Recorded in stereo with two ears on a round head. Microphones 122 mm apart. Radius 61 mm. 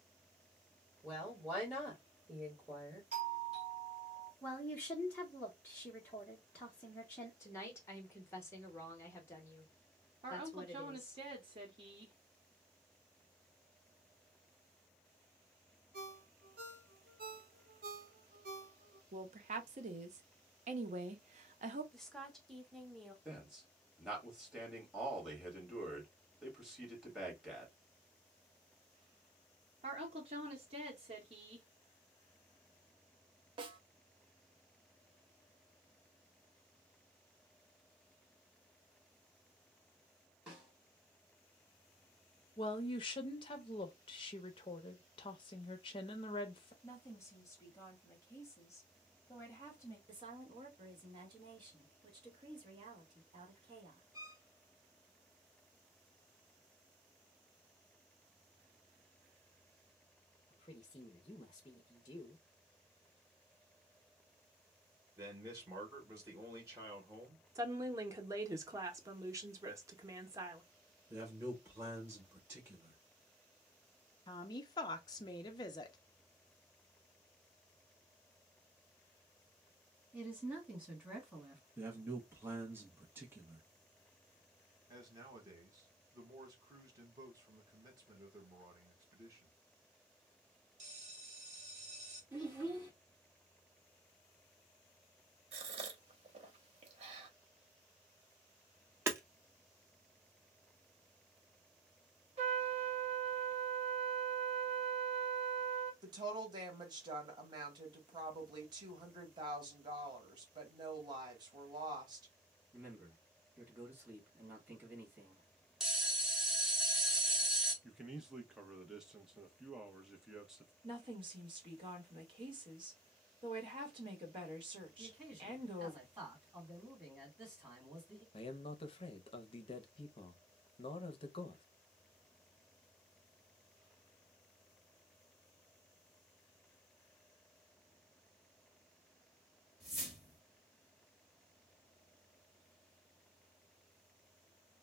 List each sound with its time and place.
1.0 s a woman speaking: 10° right (ahead or behind), 1.3 m
3.1 s a doorbell: 50° right (ahead or behind), 1.3 m
4.4 s a woman speaking: 15° left (ahead or behind), 0.9 m
7.4 s a woman speaking: 20° left (ahead or behind), 1.0 m
10.2 s a woman speaking: 40° right (ahead or behind), 0.8 m
15.9 s a ringtone: 80° right, 0.9 m
19.1 s a woman speaking: 60° right (ahead or behind), 0.7 m
21.9 s a woman speaking: 5° left (ahead or behind), 0.7 m
23.2 s a man speaking: 5° right (ahead or behind), 1.3 m
29.8 s a woman speaking: 45° right (ahead or behind), 1.1 m
33.6 s a snare drum: 40° right (ahead or behind), 0.7 m
40.5 s a snare drum: 5° right (ahead or behind), 1.5 m
42.6 s a woman speaking: 40° left (ahead or behind), 0.7 m
46.8 s a woman speaking: 15° left (ahead or behind), 1.0 m
50.1 s a woman speaking: 35° right (ahead or behind), 1.3 m
54.1 s a violin: 20° right (ahead or behind), 0.9 m
60.5 s a woman speaking: 30° left (ahead or behind), 0.6 m
65.2 s a man speaking: 20° right (ahead or behind), 1.0 m
67.5 s a woman speaking: 25° right (ahead or behind), 0.7 m
71.1 s a man speaking: 15° right (ahead or behind), 0.9 m
74.3 s a woman speaking: 30° left (ahead or behind), 0.5 m
80.1 s a woman speaking: 10° right (ahead or behind), 1.6 m
81.8 s a man speaking: 15° right (ahead or behind), 0.6 m
84.9 s a man speaking: 30° right (ahead or behind), 1.1 m
90.8 s a bell: 55° right (ahead or behind), 1.4 m
92.3 s a child speaking: 15° right (ahead or behind), 0.6 m
95.5 s a gasp: 55° right (ahead or behind), 0.8 m
99.1 s hammering: 20° right (ahead or behind), 0.7 m
102.4 s a trumpet: 50° right (ahead or behind), 0.7 m
106.0 s a woman speaking: 35° right (ahead or behind), 1.1 m
112.7 s a man speaking: 15° right (ahead or behind), 1.5 m
115.8 s a bell: 5° right (ahead or behind), 0.8 m
117.8 s a man speaking: 5° right (ahead or behind), 0.6 m
120.8 s a woman speaking: 40° right (ahead or behind), 1.1 m
125.0 s a man speaking: 15° right (ahead or behind), 1.4 m
128.3 s a man speaking: 45° left (ahead or behind), 0.5 m
139.8 s a whoosh: centre (ahead or behind), 1.0 m